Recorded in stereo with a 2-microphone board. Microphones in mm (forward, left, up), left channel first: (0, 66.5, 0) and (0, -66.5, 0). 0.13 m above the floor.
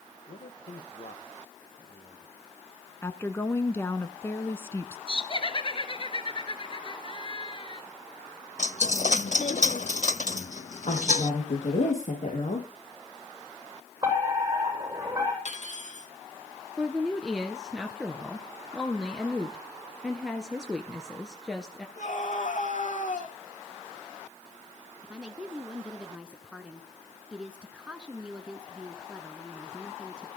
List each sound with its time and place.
0.3 s a man speaking: 65° left (ahead or behind), 4 m
3.0 s a woman speaking: 20° left (ahead or behind), 1.1 m
5.1 s laughter: 40° left (ahead or behind), 1.6 m
8.6 s a dropped coin: 65° left (ahead or behind), 0.6 m
10.9 s a woman speaking: 70° left (ahead or behind), 5.5 m
14.0 s a fire alarm: 25° right (ahead or behind), 7.5 m
15.4 s cutlery clinking: 65° left (ahead or behind), 2.5 m
16.8 s a woman speaking: centre (ahead or behind), 1.9 m
22.0 s a scream: 75° left (ahead or behind), 7 m
25.0 s a woman speaking: 5° right (ahead or behind), 1.4 m